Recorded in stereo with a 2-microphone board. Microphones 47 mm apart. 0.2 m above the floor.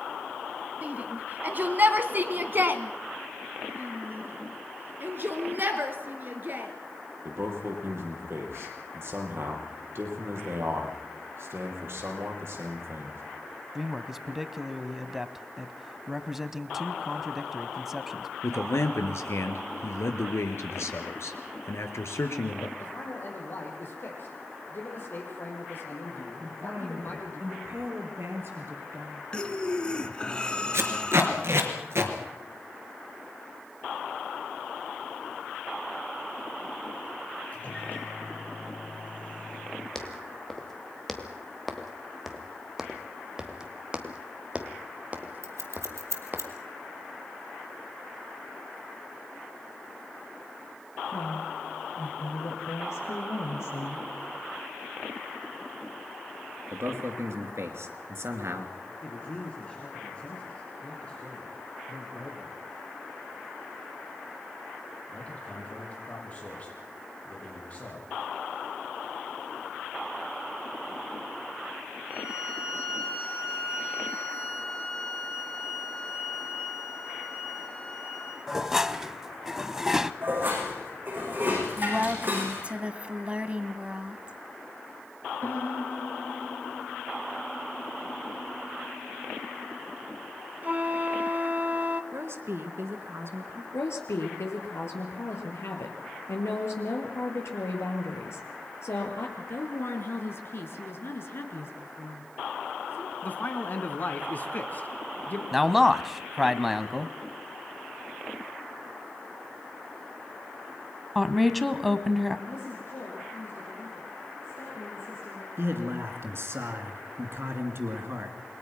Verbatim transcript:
leaving, and you'll never see me again. And you'll never see me again. They both look you in the face, and somehow, different as they are, stand for somewhat the same thing. Dreamwork is particularly adept at representing two contradictory conceptions. With a lamp in his hand, he led the way to the cellars, and after searching about the final end of life is fixed, given the state frame of this end in view, that even might be the pale advancement of God. They both look things in the face, and somehow... proper source, living yourself. Welcome to the flirting world. Roast beef is a cosmopolitan roast beef is a cosmopolitan habit and knows no arbitrary boundaries. So, I, though Warren held his peace, he was not as happy as before. The final end of life is fixed. Give now march, cried my uncle. Aunt Rachel opened her eyes. He had laughed and sighed and caught him to her heart.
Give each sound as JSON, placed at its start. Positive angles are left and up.
{"t": 0.8, "sound": "a shout", "side_deg": -35, "distance_m": 1.8}
{"t": 7.2, "sound": "a man speaking", "side_deg": -55, "distance_m": 6.5}
{"t": 13.8, "sound": "a man speaking", "side_deg": -10, "distance_m": 1.0}
{"t": 18.4, "sound": "a man speaking", "side_deg": 65, "distance_m": 3.0}
{"t": 22.8, "sound": "a man speaking", "side_deg": 50, "distance_m": 7.5}
{"t": 26.4, "sound": "a woman speaking", "side_deg": -55, "distance_m": 4.0}
{"t": 29.3, "sound": "breathing", "side_deg": 20, "distance_m": 1.2}
{"t": 30.7, "sound": "tape being pulled", "side_deg": -65, "distance_m": 3.5}
{"t": 37.5, "sound": "a microwave", "side_deg": 30, "distance_m": 6.0}
{"t": 40.0, "sound": "footsteps", "side_deg": 10, "distance_m": 4.0}
{"t": 45.4, "sound": "scissors", "side_deg": -80, "distance_m": 3.5}
{"t": 51.1, "sound": "a woman speaking", "side_deg": 75, "distance_m": 6.5}
{"t": 56.7, "sound": "a man speaking", "side_deg": -65, "distance_m": 3.0}
{"t": 59.0, "sound": "a man speaking", "side_deg": 25, "distance_m": 4.0}
{"t": 65.1, "sound": "a man speaking", "side_deg": 30, "distance_m": 7.5}
{"t": 72.1, "sound": "a violin", "side_deg": 15, "distance_m": 9.0}
{"t": 78.5, "sound": "dishes clattering", "side_deg": -10, "distance_m": 0.8}
{"t": 80.2, "sound": "dishes clattering", "side_deg": -40, "distance_m": 9.5}
{"t": 81.8, "sound": "a woman speaking", "side_deg": -25, "distance_m": 1.1}
{"t": 85.4, "sound": "a piano", "side_deg": 45, "distance_m": 3.5}
{"t": 90.6, "sound": "a flute", "side_deg": -35, "distance_m": 1.2}
{"t": 92.1, "sound": "a woman speaking", "side_deg": -60, "distance_m": 2.5}
{"t": 93.7, "sound": "a woman speaking", "side_deg": 65, "distance_m": 5.0}
{"t": 99.4, "sound": "a woman speaking", "side_deg": 55, "distance_m": 3.0}
{"t": 103.2, "sound": "a man speaking", "side_deg": 40, "distance_m": 1.9}
{"t": 105.5, "sound": "a man speaking", "side_deg": -5, "distance_m": 1.0}
{"t": 111.2, "sound": "a woman speaking", "side_deg": 0, "distance_m": 1.1}
{"t": 112.5, "sound": "a woman speaking", "side_deg": 60, "distance_m": 7.0}
{"t": 115.6, "sound": "a man speaking", "side_deg": -55, "distance_m": 2.5}